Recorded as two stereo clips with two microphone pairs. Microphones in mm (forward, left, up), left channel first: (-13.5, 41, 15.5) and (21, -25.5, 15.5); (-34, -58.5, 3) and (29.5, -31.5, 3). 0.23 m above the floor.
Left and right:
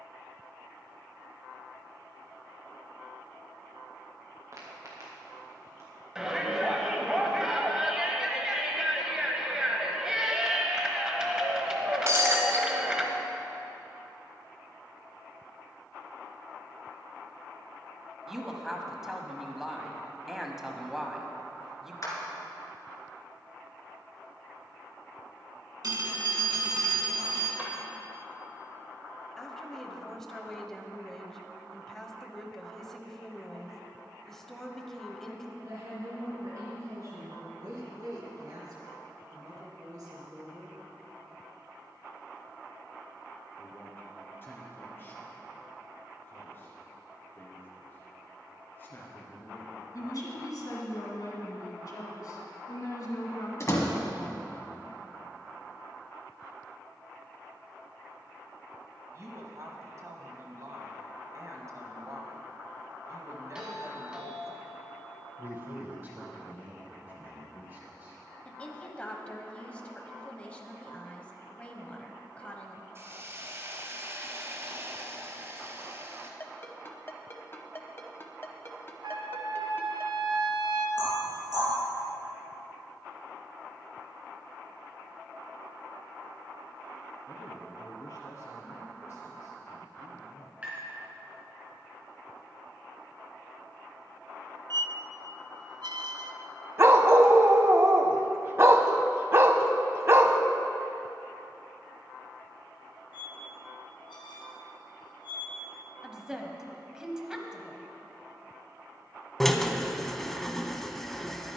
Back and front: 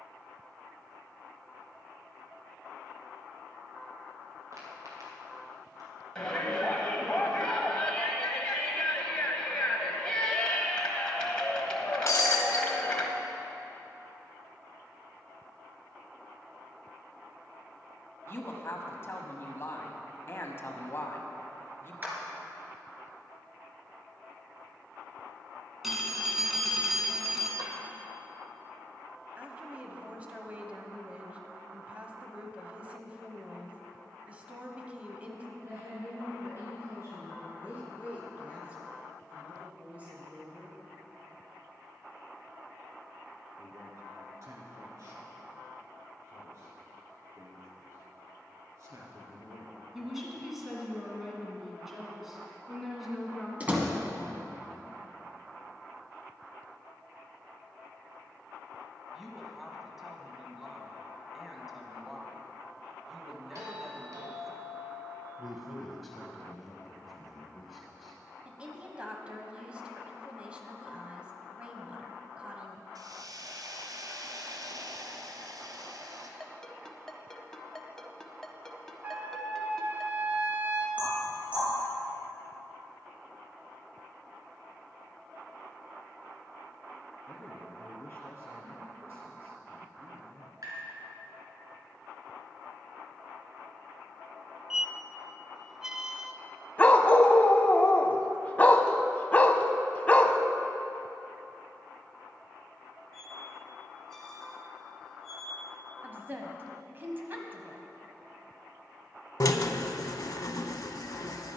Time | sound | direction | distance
4.5 | footsteps | 20° right | 3.5 m
6.2 | a shout | 120° right | 1.1 m
12.1 | breaking glass | 110° right | 1.6 m
18.3 | a woman speaking | 145° right | 1.2 m
22.0 | a clap | 80° left | 2.5 m
25.8 | a phone ringing | 65° right | 1.6 m
27.6 | a drawer | 5° left | 2 m
29.4 | a woman speaking | 45° left | 1.0 m
35.6 | a woman speaking | 25° right | 3.5 m
37.6 | a woman speaking | 45° right | 3.5 m
43.6 | a man speaking | 60° left | 3 m
49.9 | a woman speaking | 110° left | 2.5 m
53.6 | a door slam | 85° left | 1.6 m
59.1 | a woman speaking | 60° right | 1.6 m
63.5 | a doorbell | 15° left | 2.5 m
65.4 | a man speaking | 70° right | 1.1 m
68.5 | a woman speaking | 75° left | 1.1 m
73.0 | a hiss | 5° right | 1.0 m
76.4 | a ringtone | 130° left | 0.9 m
79.0 | a trumpet | 45° right | 1.1 m
81.0 | knocking | 50° right | 3.5 m
87.3 | a man speaking | 155° left | 2.5 m
90.6 | tapping | 5° left | 3 m
94.7 | a squeak | 60° right | 0.6 m
96.8 | a dog barking | 100° right | 0.6 m
103.1 | a squeak | 120° left | 1.3 m
106.0 | a woman speaking | 10° left | 1.2 m
109.4 | a drill | 155° right | 0.6 m